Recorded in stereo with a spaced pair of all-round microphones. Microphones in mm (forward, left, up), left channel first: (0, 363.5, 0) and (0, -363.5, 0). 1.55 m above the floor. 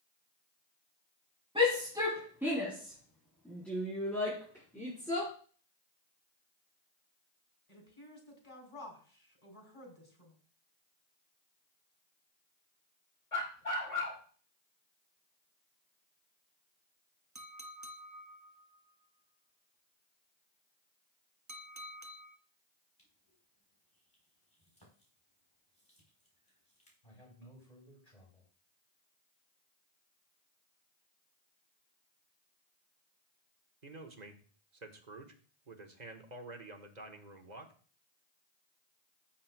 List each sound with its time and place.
1.6 s a shout: 10° right (ahead or behind), 2.5 m; by 5.3 s 5° left (ahead or behind), 5 m
7.7 s a woman speaking: 45° left (ahead or behind), 3.5 m
13.3 s a dog barking: 55° left (ahead or behind), 3 m
17.4 s a clink: 25° right (ahead or behind), 0.8 m
23.0 s crushing: 45° left (ahead or behind), 4 m
27.0 s a man speaking: 60° left (ahead or behind), 7 m
33.8 s a man speaking: 70° right (ahead or behind), 1.5 m